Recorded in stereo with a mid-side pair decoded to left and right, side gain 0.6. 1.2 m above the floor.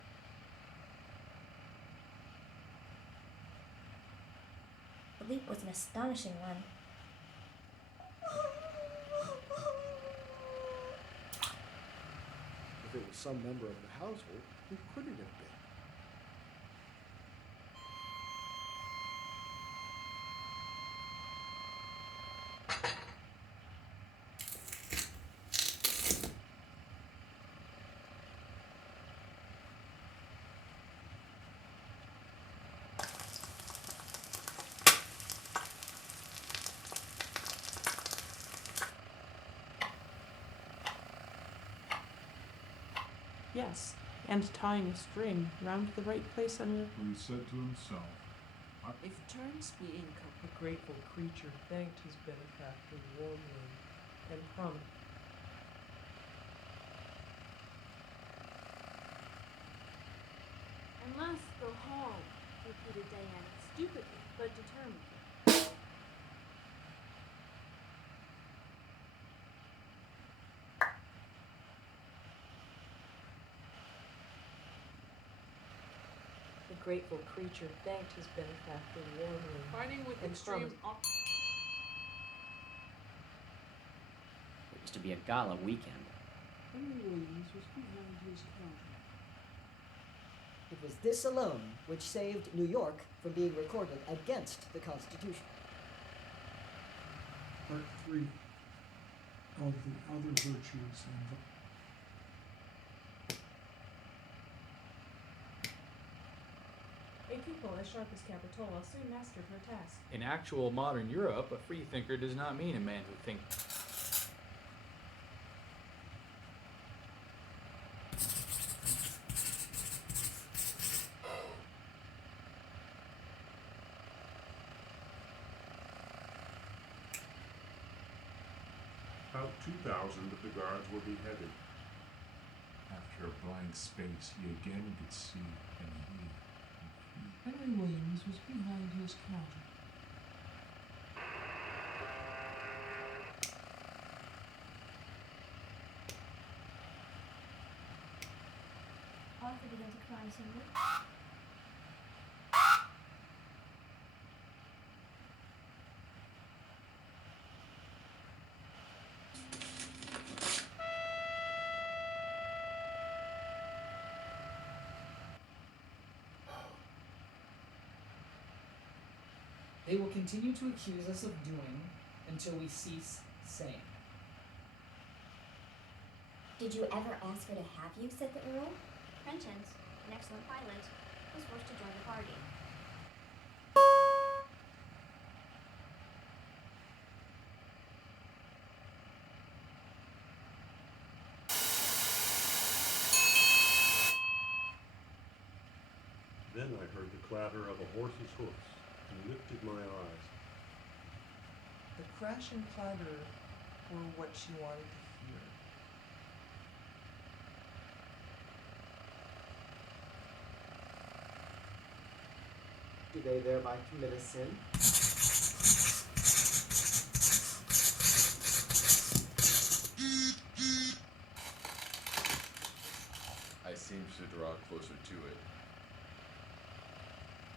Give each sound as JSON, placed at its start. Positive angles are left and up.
{"t": 5.2, "sound": "a woman speaking", "azimuth_deg": -10, "distance_m": 0.9}
{"t": 8.0, "sound": "crying", "azimuth_deg": 65, "distance_m": 0.7}
{"t": 11.3, "sound": "a splash", "azimuth_deg": -70, "distance_m": 0.9}
{"t": 12.8, "sound": "a man speaking", "azimuth_deg": -20, "distance_m": 0.6}
{"t": 17.7, "sound": "a violin", "azimuth_deg": -15, "distance_m": 0.7}
{"t": 22.7, "sound": "dishes clattering", "azimuth_deg": 15, "distance_m": 0.6}
{"t": 24.4, "sound": "tearing paper", "azimuth_deg": -40, "distance_m": 0.9}
{"t": 33.0, "sound": "frying", "azimuth_deg": 15, "distance_m": 0.5}
{"t": 39.8, "sound": "ticking", "azimuth_deg": 20, "distance_m": 0.7}
{"t": 43.5, "sound": "a woman speaking", "azimuth_deg": 30, "distance_m": 0.5}
{"t": 47.0, "sound": "a man speaking", "azimuth_deg": -25, "distance_m": 1.3}
{"t": 49.0, "sound": "a woman speaking", "azimuth_deg": -55, "distance_m": 0.6}
{"t": 50.4, "sound": "a woman speaking", "azimuth_deg": 55, "distance_m": 0.8}
{"t": 61.0, "sound": "a woman speaking", "azimuth_deg": 60, "distance_m": 0.6}
{"t": 65.5, "sound": "a snare drum", "azimuth_deg": -65, "distance_m": 0.6}
{"t": 70.8, "sound": "a clap", "azimuth_deg": 50, "distance_m": 0.7}
{"t": 76.7, "sound": "a woman speaking", "azimuth_deg": -30, "distance_m": 1.0}
{"t": 79.7, "sound": "a woman speaking", "azimuth_deg": -40, "distance_m": 0.9}
{"t": 81.0, "sound": "a bell", "azimuth_deg": 65, "distance_m": 0.8}
{"t": 84.7, "sound": "a man speaking", "azimuth_deg": -40, "distance_m": 0.6}
{"t": 86.7, "sound": "a woman speaking", "azimuth_deg": 60, "distance_m": 0.5}
{"t": 90.7, "sound": "a man speaking", "azimuth_deg": 25, "distance_m": 0.7}
{"t": 97.7, "sound": "a man speaking", "azimuth_deg": -60, "distance_m": 0.7}
{"t": 100.4, "sound": "a finger snap", "azimuth_deg": 35, "distance_m": 0.7}
{"t": 107.3, "sound": "a woman speaking", "azimuth_deg": 50, "distance_m": 0.7}
{"t": 110.1, "sound": "a man speaking", "azimuth_deg": -5, "distance_m": 0.7}
{"t": 113.5, "sound": "cutlery clinking", "azimuth_deg": 20, "distance_m": 0.8}
{"t": 118.1, "sound": "writing", "azimuth_deg": 60, "distance_m": 0.6}
{"t": 121.2, "sound": "whispering", "azimuth_deg": -25, "distance_m": 1.1}
{"t": 127.1, "sound": "a finger snap", "azimuth_deg": -50, "distance_m": 1.0}
{"t": 129.3, "sound": "a man speaking", "azimuth_deg": -20, "distance_m": 1.2}
{"t": 132.9, "sound": "a man speaking", "azimuth_deg": -30, "distance_m": 1.2}
{"t": 137.4, "sound": "a woman speaking", "azimuth_deg": -25, "distance_m": 1.2}
{"t": 141.2, "sound": "a buzzer", "azimuth_deg": -20, "distance_m": 1.1}
{"t": 143.4, "sound": "a finger snap", "azimuth_deg": -10, "distance_m": 0.7}
{"t": 149.4, "sound": "a woman speaking", "azimuth_deg": -20, "distance_m": 1.2}
{"t": 150.8, "sound": "an alarm", "azimuth_deg": -15, "distance_m": 1.0}
{"t": 152.5, "sound": "an alarm", "azimuth_deg": -5, "distance_m": 0.9}
{"t": 159.3, "sound": "tearing paper", "azimuth_deg": -50, "distance_m": 0.7}
{"t": 160.8, "sound": "a trumpet", "azimuth_deg": 30, "distance_m": 0.7}
{"t": 166.5, "sound": "whispering", "azimuth_deg": -20, "distance_m": 0.7}
{"t": 169.9, "sound": "a man speaking", "azimuth_deg": -70, "distance_m": 1.0}
{"t": 176.6, "sound": "a woman speaking", "azimuth_deg": -55, "distance_m": 1.0}
{"t": 179.2, "sound": "a woman speaking", "azimuth_deg": -35, "distance_m": 1.1}
{"t": 183.8, "sound": "a guitar", "azimuth_deg": -10, "distance_m": 0.8}
{"t": 191.5, "sound": "a hiss", "azimuth_deg": -25, "distance_m": 1.2}
{"t": 193.1, "sound": "a bell", "azimuth_deg": -20, "distance_m": 1.3}
{"t": 194.8, "sound": "a squeak", "azimuth_deg": -25, "distance_m": 1.2}
{"t": 196.5, "sound": "a man speaking", "azimuth_deg": 40, "distance_m": 0.6}
{"t": 202.0, "sound": "a woman speaking", "azimuth_deg": 55, "distance_m": 0.8}
{"t": 213.1, "sound": "a man speaking", "azimuth_deg": -35, "distance_m": 0.9}
{"t": 214.7, "sound": "writing", "azimuth_deg": 15, "distance_m": 0.7}
{"t": 220.0, "sound": "a phone buzzing", "azimuth_deg": -45, "distance_m": 0.6}
{"t": 221.4, "sound": "a crack", "azimuth_deg": -25, "distance_m": 1.2}
{"t": 223.6, "sound": "a man speaking", "azimuth_deg": -10, "distance_m": 0.9}